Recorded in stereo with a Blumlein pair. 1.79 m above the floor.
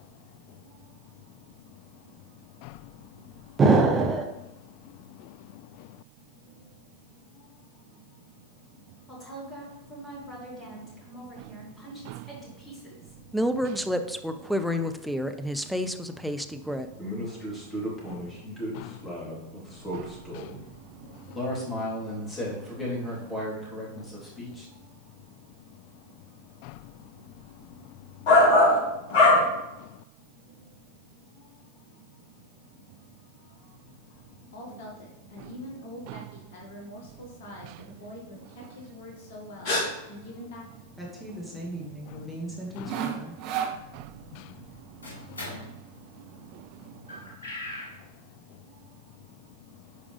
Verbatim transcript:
Milburgh's lips were quivering with fear, and his face was a pasty grit. The minister stood upon a heated slab of soapstone. Laura smiled and said, forgetting her acquired correctness of speech, all felt it, and even old Becky had a remorseful sigh for the boy who had kept his word so well and given back. At tea the same evening, the main sentence ran.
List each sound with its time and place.
3.6 s an explosion: 20° right, 0.9 m
9.1 s a woman speaking: 20° left, 4.5 m
13.3 s a woman speaking: straight ahead, 0.6 m
17.0 s a man speaking: 15° left, 3.5 m
21.3 s a man speaking: 15° left, 3.5 m
28.3 s a shout: 50° left, 1.9 m
34.5 s a woman speaking: 55° left, 1.8 m
39.6 s a gasp: 45° left, 2 m
41.0 s a woman speaking: straight ahead, 2 m
42.9 s sawing: 40° right, 0.8 m
45.0 s a microwave: 70° left, 4 m
47.1 s a bird: 65° left, 1.5 m